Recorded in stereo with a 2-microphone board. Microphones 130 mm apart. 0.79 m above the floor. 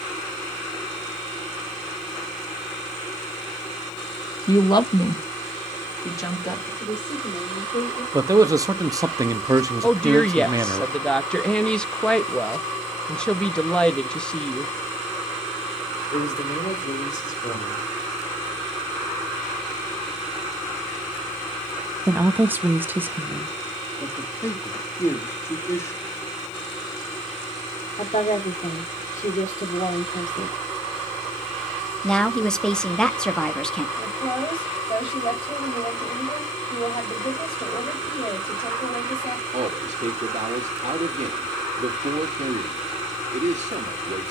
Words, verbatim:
You love me. He jumped up. But there was a certain something in Pershing's oh dear, yes, manner. Said the doctor. Annie's quite well, and she'll be delighted to see you. It was the name of Louise's brother. Then Argos raised his hand. But the paper here is too issue. Above everything, she wished of war in person. Now he was facing that survivor's camp. Of course, though she left him and went to England, he will have the goodness to order Pierre to take away the sack. Always take the bowels out again before carrying. It is so much weight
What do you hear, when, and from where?
4.5 s a woman speaking: 25° left (ahead or behind), 0.5 m
6.8 s a woman speaking: 70° left (ahead or behind), 2.5 m
8.1 s a man speaking: 25° right (ahead or behind), 0.6 m
9.8 s a woman speaking: 5° left (ahead or behind), 0.6 m
16.1 s a man speaking: 75° left (ahead or behind), 3 m
22.1 s a woman speaking: 15° right (ahead or behind), 0.7 m
24.0 s a man speaking: 20° left (ahead or behind), 1.4 m
28.0 s a woman speaking: 65° left (ahead or behind), 1.8 m
32.0 s a woman speaking: 5° left (ahead or behind), 0.8 m
34.0 s a woman speaking: 40° left (ahead or behind), 4 m
39.5 s a man speaking: 60° right (ahead or behind), 1.9 m